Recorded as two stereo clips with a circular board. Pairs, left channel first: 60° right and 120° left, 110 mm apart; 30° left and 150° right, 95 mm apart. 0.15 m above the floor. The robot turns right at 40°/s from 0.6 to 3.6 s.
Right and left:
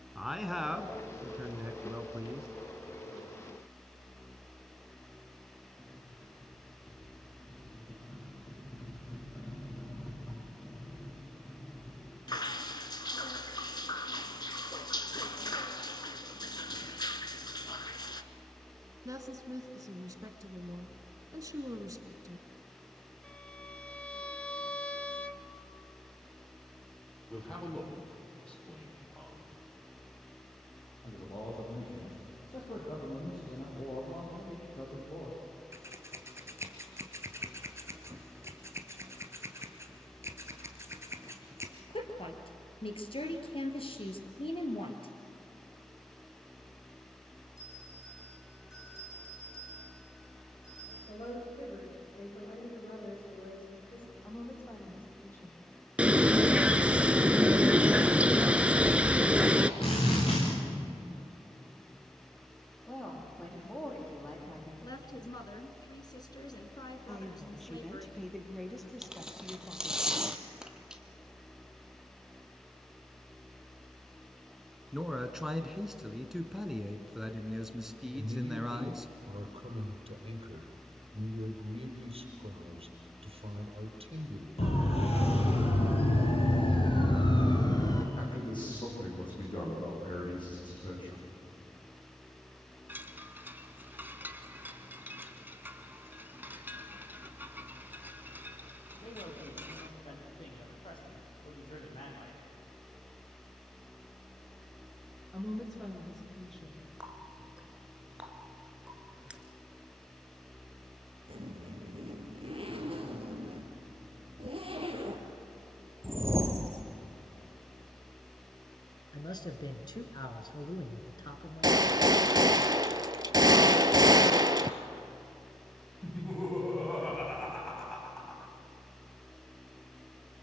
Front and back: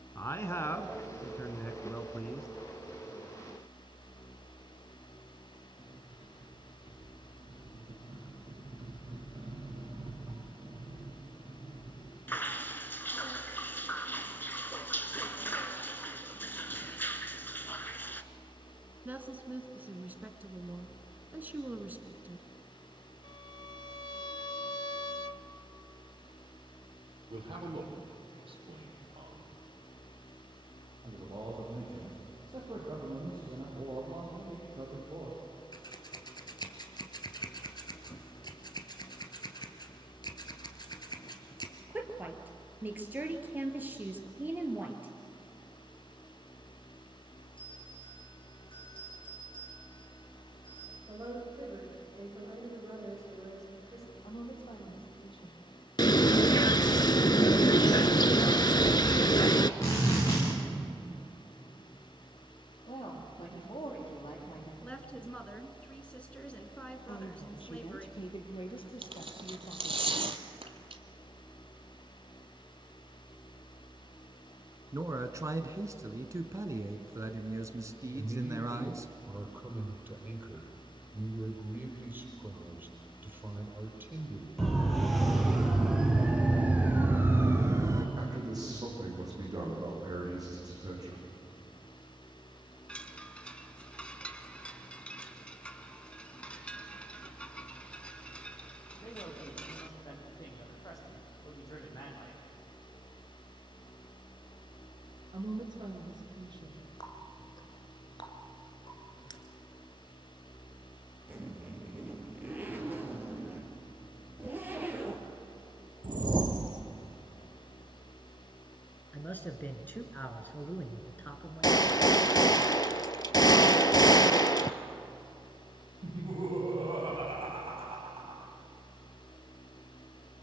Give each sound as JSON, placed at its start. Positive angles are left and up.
{"t": 0.1, "sound": "a man speaking", "azimuth_deg": 40, "distance_m": 1.3}
{"t": 5.8, "sound": "cutlery clinking", "azimuth_deg": -120, "distance_m": 9.0}
{"t": 12.3, "sound": "dripping", "azimuth_deg": -30, "distance_m": 1.1}
{"t": 19.1, "sound": "a woman speaking", "azimuth_deg": 150, "distance_m": 1.7}
{"t": 23.2, "sound": "a violin", "azimuth_deg": 15, "distance_m": 0.6}
{"t": 27.3, "sound": "a man speaking", "azimuth_deg": -140, "distance_m": 5.5}
{"t": 31.0, "sound": "a man speaking", "azimuth_deg": -105, "distance_m": 6.0}
{"t": 35.7, "sound": "scissors", "azimuth_deg": 60, "distance_m": 2.0}
{"t": 41.9, "sound": "a woman speaking", "azimuth_deg": -80, "distance_m": 2.5}
{"t": 47.6, "sound": "a bell", "azimuth_deg": 0, "distance_m": 9.0}
{"t": 51.1, "sound": "a woman speaking", "azimuth_deg": -95, "distance_m": 9.5}
{"t": 54.2, "sound": "a woman speaking", "azimuth_deg": 10, "distance_m": 5.0}
{"t": 56.0, "sound": "a bird", "azimuth_deg": 45, "distance_m": 1.0}
{"t": 59.8, "sound": "a drill", "azimuth_deg": -25, "distance_m": 8.5}
{"t": 62.9, "sound": "a woman speaking", "azimuth_deg": 20, "distance_m": 7.0}
{"t": 64.8, "sound": "a woman speaking", "azimuth_deg": -40, "distance_m": 2.0}
{"t": 67.1, "sound": "a woman speaking", "azimuth_deg": 30, "distance_m": 3.0}
{"t": 69.0, "sound": "tearing paper", "azimuth_deg": -155, "distance_m": 1.3}
{"t": 74.9, "sound": "a man speaking", "azimuth_deg": -155, "distance_m": 1.6}
{"t": 78.1, "sound": "a man speaking", "azimuth_deg": 140, "distance_m": 4.0}
{"t": 84.6, "sound": "a siren", "azimuth_deg": -55, "distance_m": 4.0}
{"t": 88.2, "sound": "a man speaking", "azimuth_deg": -105, "distance_m": 9.0}
{"t": 92.9, "sound": "a chime", "azimuth_deg": 85, "distance_m": 1.2}
{"t": 98.9, "sound": "a man speaking", "azimuth_deg": -20, "distance_m": 6.5}
{"t": 105.3, "sound": "a woman speaking", "azimuth_deg": -145, "distance_m": 2.5}
{"t": 107.0, "sound": "a running tap", "azimuth_deg": 40, "distance_m": 1.6}
{"t": 111.3, "sound": "a zipper", "azimuth_deg": 140, "distance_m": 3.0}
{"t": 116.0, "sound": "a whoosh", "azimuth_deg": -175, "distance_m": 1.5}
{"t": 119.1, "sound": "a man speaking", "azimuth_deg": -35, "distance_m": 2.0}
{"t": 121.6, "sound": "a gunshot", "azimuth_deg": 70, "distance_m": 0.9}
{"t": 126.0, "sound": "laughter", "azimuth_deg": -140, "distance_m": 8.5}